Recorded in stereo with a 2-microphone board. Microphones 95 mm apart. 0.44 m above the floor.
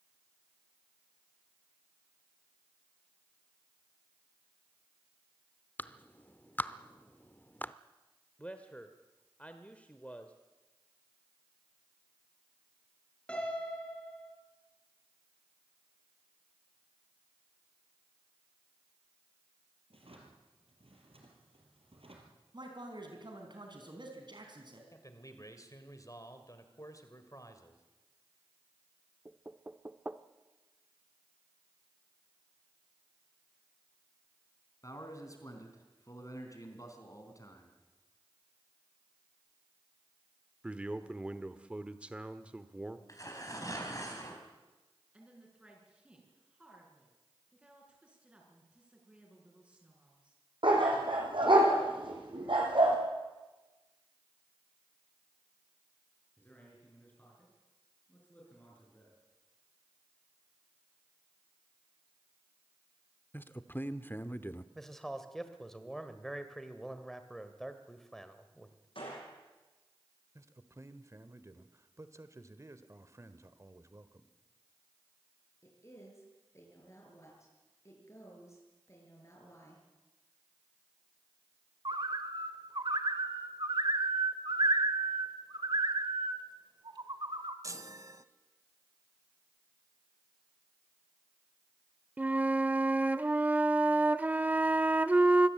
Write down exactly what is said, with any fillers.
Bless her. I knew she was. My father has become unconscious, so Mister Jackson said. Captain Libre soon resolved on a course of reprisals. Bowers is splendid, full of energy and bustle all the time. Through the open window floated sounds of warmth. And then the thread kinked horribly. It got all twisted up in disagreeable little snarls. Is there anything in his pocket? Let's lift him onto the bed. Just a plain family dinner. Missus Hall's gift was a warm and very pretty woolen wrapper of dark blue flannel with... Just a plain family dinner, but such as it is, our friends are always welcome. It is, they know not what. It goes, they know not why.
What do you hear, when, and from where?
5.8 s a clap: 20° left (ahead or behind), 0.6 m
8.4 s a man speaking: 15° left (ahead or behind), 1.2 m
13.3 s a piano: 10° left (ahead or behind), 4.5 m
19.9 s a drawer: 80° right, 3.5 m
22.5 s a man speaking: 50° right (ahead or behind), 4 m
24.9 s a man speaking: 40° left (ahead or behind), 2 m
29.2 s knocking: 20° right (ahead or behind), 0.7 m
34.8 s a man speaking: 35° left (ahead or behind), 4 m
40.6 s a man speaking: 10° right (ahead or behind), 1.2 m
43.1 s tearing paper: 35° left (ahead or behind), 3.5 m
45.1 s a woman speaking: 15° right (ahead or behind), 6 m
50.6 s a dog barking: 60° right (ahead or behind), 4.5 m
56.4 s a man speaking: 20° left (ahead or behind), 6 m
63.3 s a man speaking: 25° left (ahead or behind), 0.8 m
64.8 s a man speaking: 5° left (ahead or behind), 1.8 m
69.0 s a gunshot: 65° left (ahead or behind), 8 m
70.3 s a man speaking: 30° right (ahead or behind), 1.3 m
75.6 s a woman speaking: 30° left (ahead or behind), 7 m
81.8 s a bird: 50° right (ahead or behind), 1.5 m
87.6 s a chime: 35° right (ahead or behind), 0.9 m
92.2 s a flute: 15° right (ahead or behind), 0.6 m